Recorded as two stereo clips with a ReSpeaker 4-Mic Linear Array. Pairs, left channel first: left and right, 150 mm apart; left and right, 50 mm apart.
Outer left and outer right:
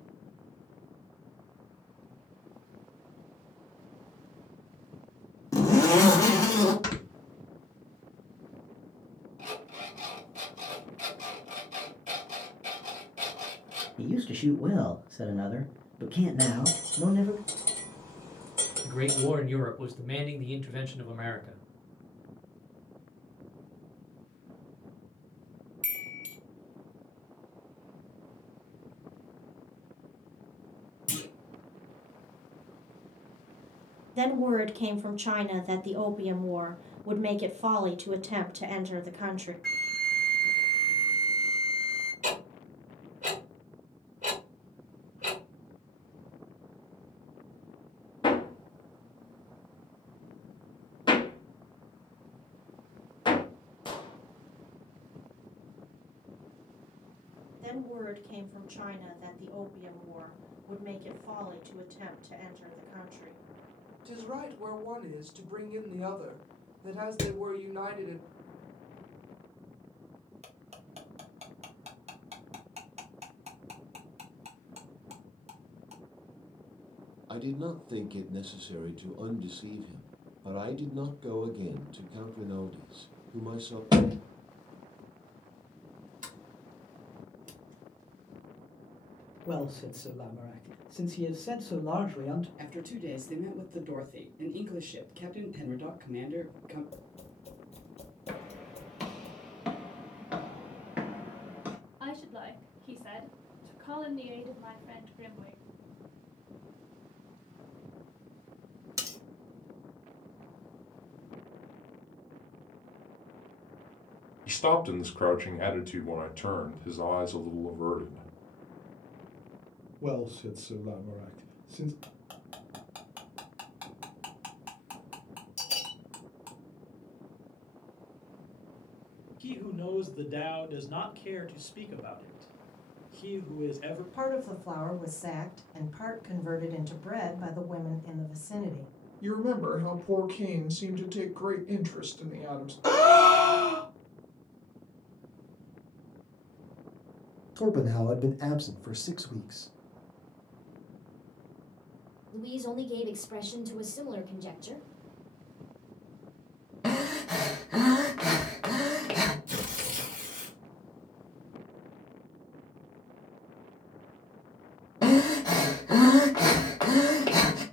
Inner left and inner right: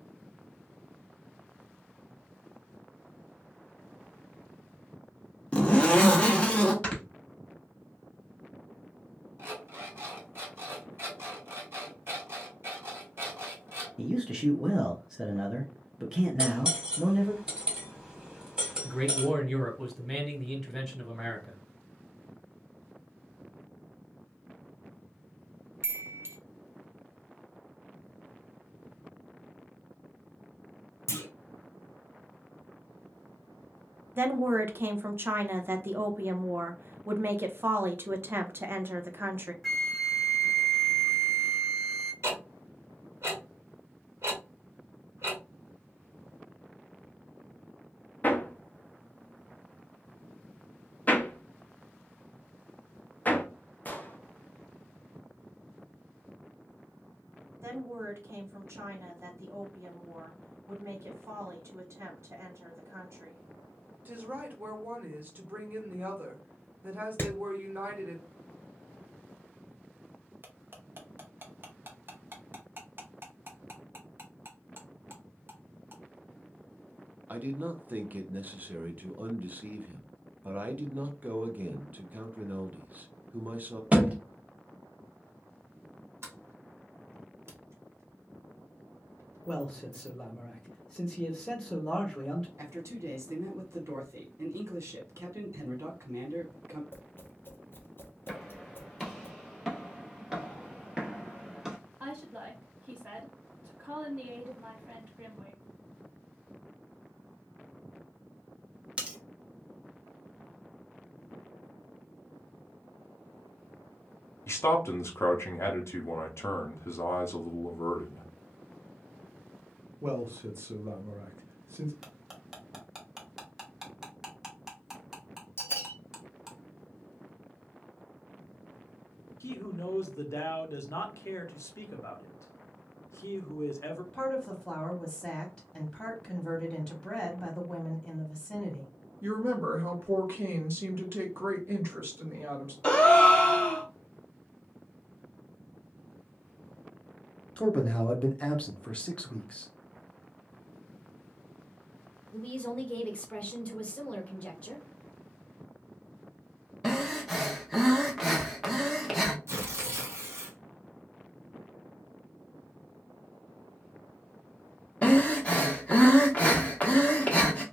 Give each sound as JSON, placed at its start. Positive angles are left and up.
{"t": 5.5, "sound": "a zipper", "side_deg": 25, "distance_m": 0.8}
{"t": 6.8, "sound": "snoring", "side_deg": 25, "distance_m": 1.1}
{"t": 9.4, "sound": "an alarm clock", "side_deg": -55, "distance_m": 1.4}
{"t": 14.0, "sound": "a man speaking", "side_deg": -10, "distance_m": 0.5}
{"t": 16.4, "sound": "cutlery clinking", "side_deg": -20, "distance_m": 1.3}
{"t": 18.8, "sound": "a man speaking", "side_deg": 0, "distance_m": 1.2}
{"t": 25.8, "sound": "a chime", "side_deg": -60, "distance_m": 0.5}
{"t": 31.1, "sound": "a clunk", "side_deg": 70, "distance_m": 0.9}
{"t": 34.2, "sound": "a woman speaking", "side_deg": -50, "distance_m": 0.6}
{"t": 39.6, "sound": "a flute", "side_deg": 5, "distance_m": 0.6}
{"t": 42.2, "sound": "ticking", "side_deg": -60, "distance_m": 1.4}
{"t": 48.2, "sound": "hammering", "side_deg": 35, "distance_m": 0.6}
{"t": 53.9, "sound": "an explosion", "side_deg": 35, "distance_m": 0.7}
{"t": 57.6, "sound": "a woman speaking", "side_deg": -75, "distance_m": 1.4}
{"t": 64.0, "sound": "a woman speaking", "side_deg": -40, "distance_m": 0.9}
{"t": 67.2, "sound": "hammering", "side_deg": 45, "distance_m": 1.3}
{"t": 70.4, "sound": "cutlery clinking", "side_deg": -50, "distance_m": 0.8}
{"t": 77.3, "sound": "a man speaking", "side_deg": -35, "distance_m": 0.5}
{"t": 83.9, "sound": "a thud", "side_deg": -30, "distance_m": 0.9}
{"t": 86.2, "sound": "a sliding door", "side_deg": -65, "distance_m": 1.5}
{"t": 89.5, "sound": "a man speaking", "side_deg": 5, "distance_m": 0.8}
{"t": 92.6, "sound": "a man speaking", "side_deg": -75, "distance_m": 1.4}
{"t": 96.9, "sound": "tapping", "side_deg": 50, "distance_m": 0.7}
{"t": 98.3, "sound": "footsteps", "side_deg": 5, "distance_m": 1.6}
{"t": 102.0, "sound": "a woman speaking", "side_deg": -30, "distance_m": 1.1}
{"t": 109.0, "sound": "cutlery clinking", "side_deg": -20, "distance_m": 0.8}
{"t": 114.5, "sound": "a man speaking", "side_deg": 70, "distance_m": 0.6}
{"t": 120.0, "sound": "a man speaking", "side_deg": -60, "distance_m": 0.8}
{"t": 122.0, "sound": "cutlery clinking", "side_deg": -10, "distance_m": 0.9}
{"t": 125.6, "sound": "a bell", "side_deg": 55, "distance_m": 0.6}
{"t": 129.4, "sound": "a man speaking", "side_deg": 80, "distance_m": 0.7}
{"t": 134.1, "sound": "a woman speaking", "side_deg": 10, "distance_m": 1.1}
{"t": 139.2, "sound": "a woman speaking", "side_deg": -55, "distance_m": 1.2}
{"t": 142.8, "sound": "a gasp", "side_deg": 25, "distance_m": 0.6}
{"t": 147.6, "sound": "a man speaking", "side_deg": 25, "distance_m": 0.6}
{"t": 152.3, "sound": "a woman speaking", "side_deg": 25, "distance_m": 0.8}
{"t": 156.8, "sound": "breathing", "side_deg": 0, "distance_m": 0.7}
{"t": 159.5, "sound": "tearing paper", "side_deg": -75, "distance_m": 1.5}
{"t": 165.0, "sound": "breathing", "side_deg": 30, "distance_m": 0.9}